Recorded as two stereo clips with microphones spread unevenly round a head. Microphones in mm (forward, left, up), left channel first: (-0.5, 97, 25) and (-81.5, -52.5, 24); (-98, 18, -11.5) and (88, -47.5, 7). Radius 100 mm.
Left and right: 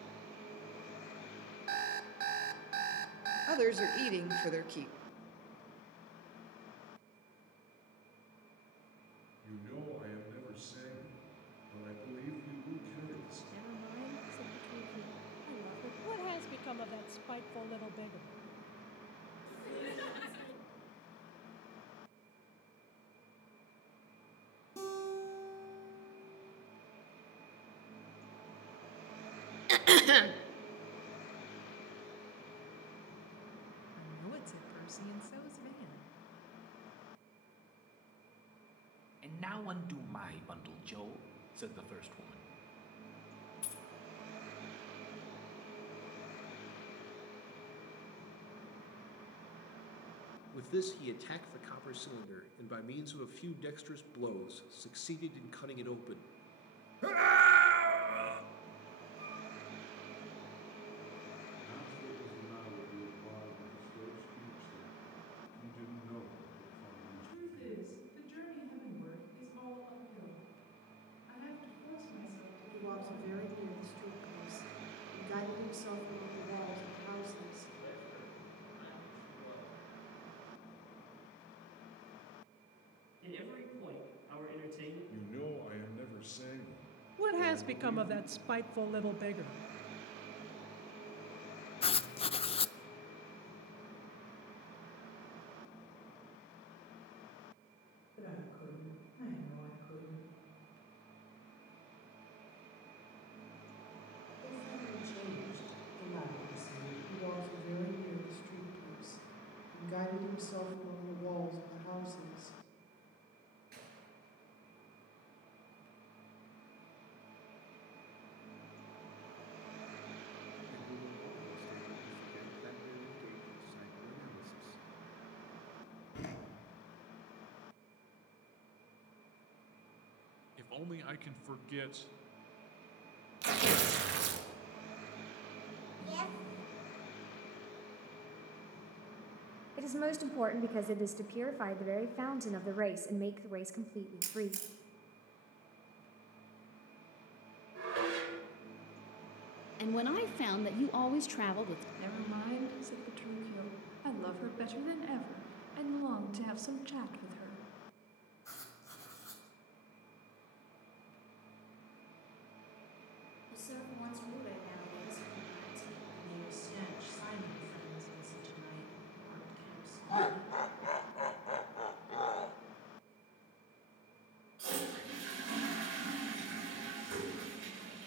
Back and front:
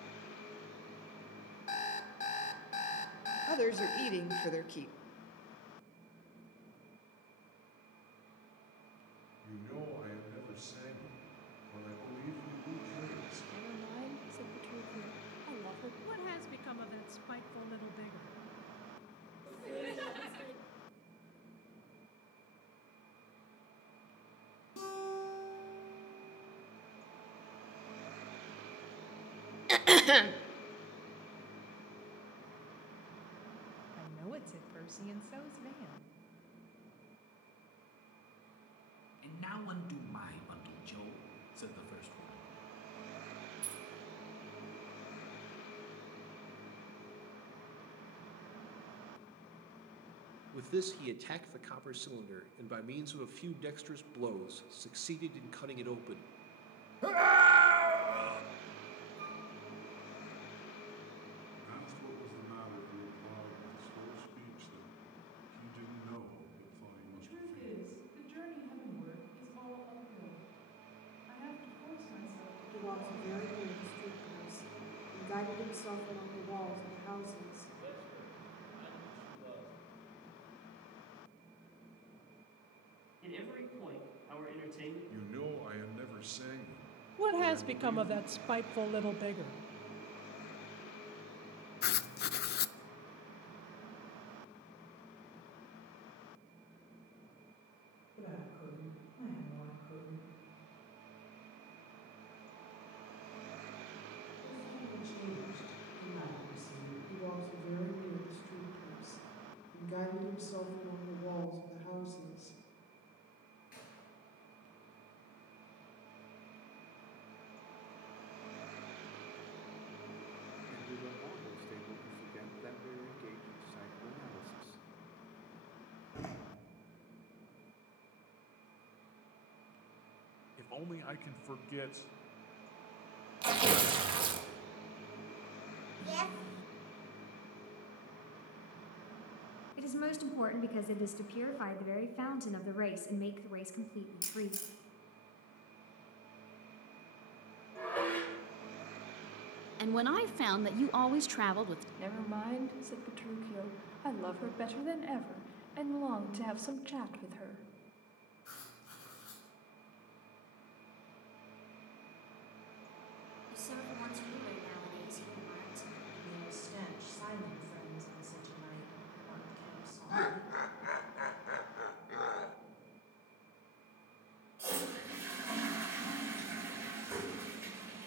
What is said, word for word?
Others are eating for their keep. You know I have never sang, but I believe we will carry this. Never mind, said the tree king. I love it. What has become of that spiteful little beggar? And so is man. And now undo my bundle, Joe, said the first one. With this, he attacked the copper cylinder, and by means of a few dexterous blows, succeeded in cutting it open. Himself along the walls of houses. In every point, our entertainment. You know I have never sang. What has become of that spiteful little beggar? But I couldn't. I know I couldn't. Guided himself along the walls of the houses. And we will almost able to forget that we are engaged in psychoanalysis. If only I can forget. Yes. It is most important because it is to purify the very fountain of the race and make the race completely free. And when I found that you always traveled with... Never mind, said Petruchio. I love her better than ever, and long to have some chat with her. The sun once ruler nowadays for the night, and they will stench silent friends on such a night.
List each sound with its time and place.
1.7 s an alarm clock: 145° right, 1.6 m
3.5 s a woman speaking: 150° right, 1.0 m
9.4 s a man speaking: 95° right, 8 m
13.5 s a woman speaking: 75° right, 1.4 m
16.0 s a woman speaking: 120° left, 0.8 m
19.5 s laughter: 70° left, 1.7 m
24.8 s a guitar: 135° left, 9 m
29.7 s throat clearing: 110° right, 0.7 m
34.0 s a woman speaking: 65° left, 1.1 m
39.2 s a man speaking: 160° left, 2.5 m
43.6 s keys jangling: 50° left, 1.9 m
50.5 s a man speaking: 25° left, 1.1 m
57.0 s a scream: 90° right, 1.8 m
59.2 s a flute: 50° right, 6 m
61.6 s a man speaking: 20° right, 3.5 m
67.1 s a woman speaking: 65° left, 9 m
72.7 s a woman speaking: 120° right, 3 m
77.8 s a man speaking: 35° left, 6.5 m
83.2 s a man speaking: 105° right, 8.5 m
85.1 s a man speaking: 10° left, 1.9 m
87.2 s a woman speaking: 85° right, 1.0 m
91.8 s writing: 115° left, 0.6 m
98.2 s a woman speaking: 100° left, 7.5 m
104.4 s a woman speaking: 135° left, 6 m
107.1 s a woman speaking: 100° left, 3 m
113.7 s a gunshot: 150° right, 8 m
120.7 s a man speaking: 100° right, 2.5 m
126.2 s a door slam: 80° left, 3 m
130.6 s a man speaking: 125° right, 1.2 m
133.4 s tearing paper: 85° right, 2.5 m
136.0 s a child speaking: 60° right, 0.8 m
139.8 s a woman speaking: 170° left, 1.2 m
144.2 s a camera shutter: 130° right, 6 m
147.8 s dishes clattering: 115° right, 3.5 m
149.8 s a woman speaking: 15° left, 0.6 m
152.0 s a woman speaking: 100° right, 2 m
158.4 s writing: 135° left, 7 m
163.5 s a woman speaking: 10° left, 3.5 m
166.1 s a woman speaking: 95° right, 6 m
170.1 s laughter: 115° left, 1.1 m
174.6 s a toilet flushing: 95° right, 6 m